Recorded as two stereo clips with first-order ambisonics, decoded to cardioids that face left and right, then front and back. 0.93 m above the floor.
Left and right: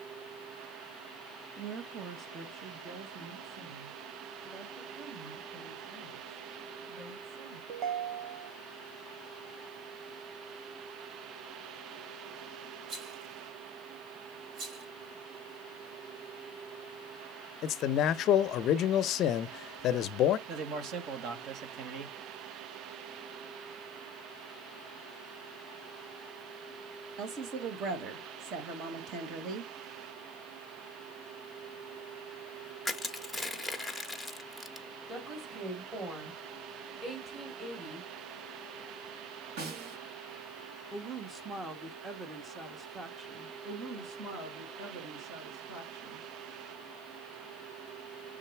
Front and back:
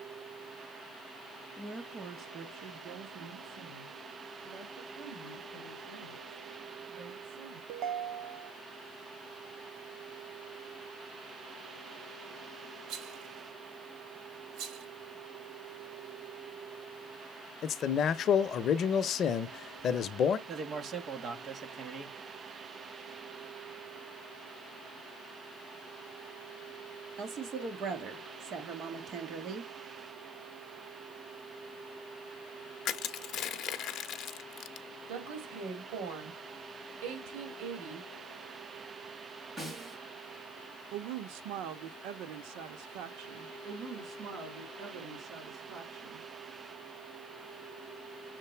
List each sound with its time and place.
1.6 s a woman speaking: 95° right, 0.8 m; by 7.6 s 160° right, 4.5 m
7.7 s a ringtone: 140° right, 0.6 m
12.9 s a rattle: 140° right, 1.6 m
17.6 s a man speaking: 50° left, 0.6 m
20.5 s a man speaking: 120° right, 1.4 m
27.2 s a woman speaking: 125° right, 1.5 m
32.9 s crushing: straight ahead, 0.7 m
35.1 s a woman speaking: 160° right, 3 m
39.6 s a snare drum: 100° right, 2.5 m
40.9 s a woman speaking: 160° right, 1.0 m
43.6 s a woman speaking: 130° right, 3.5 m